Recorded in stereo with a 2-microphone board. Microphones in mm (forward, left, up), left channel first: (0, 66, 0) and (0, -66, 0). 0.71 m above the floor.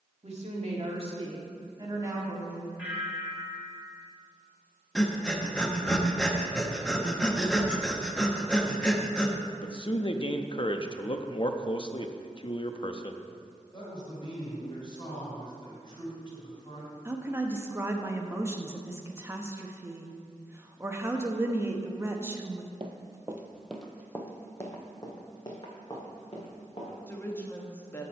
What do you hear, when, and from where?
0.2 s a woman speaking: 55° right (ahead or behind), 1.7 m; by 2.7 s 15° right (ahead or behind), 1.7 m
2.8 s a bell: 10° right (ahead or behind), 2.5 m
5.0 s breathing: 5° left (ahead or behind), 0.8 m
9.6 s a man speaking: 40° left (ahead or behind), 0.6 m
13.7 s a man speaking: 35° left (ahead or behind), 3.5 m
17.1 s a woman speaking: 20° right (ahead or behind), 0.7 m
22.8 s running footsteps: 40° right (ahead or behind), 0.9 m; by 27.0 s 40° left (ahead or behind), 3 m
27.1 s a woman speaking: 15° left (ahead or behind), 1.0 m